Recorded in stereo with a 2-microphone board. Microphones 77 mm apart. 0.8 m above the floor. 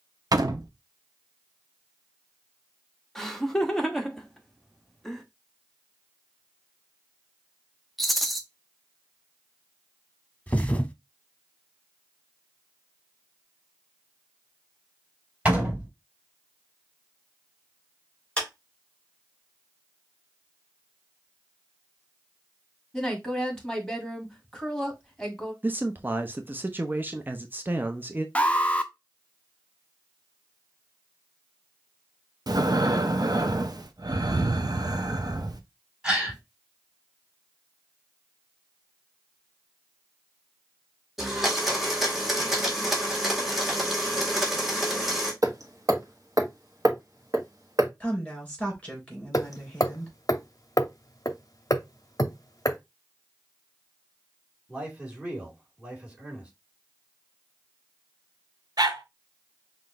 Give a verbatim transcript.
Then I'd go down to my bedroom, curl up, and go. This implies that the situation as it stands, it... Come now, stop joking and lend a hand. Life is real. Life is earnest.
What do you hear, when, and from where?
0.3 s a door slam: 55° right (ahead or behind), 0.7 m
3.1 s laughter: 5° left (ahead or behind), 1.1 m
8.0 s a rattle: centre (ahead or behind), 0.7 m
10.5 s a thud: 20° left (ahead or behind), 0.7 m
15.4 s a door slam: 20° right (ahead or behind), 3 m
18.4 s a clap: 15° left (ahead or behind), 3.5 m
22.9 s a woman speaking: 5° left (ahead or behind), 1.8 m
25.6 s a man speaking: 25° right (ahead or behind), 0.6 m
28.4 s an alarm: 15° left (ahead or behind), 0.6 m
32.5 s breathing: 60° right (ahead or behind), 0.6 m
36.0 s a gasp: 10° right (ahead or behind), 4 m
41.2 s a blender: 5° right (ahead or behind), 1.8 m
45.4 s hammering: 50° right (ahead or behind), 1.2 m
48.0 s a woman speaking: 15° left (ahead or behind), 3 m
49.3 s hammering: 50° left (ahead or behind), 0.6 m
54.7 s a man speaking: 15° right (ahead or behind), 3.5 m
58.8 s a dog barking: 60° right (ahead or behind), 0.7 m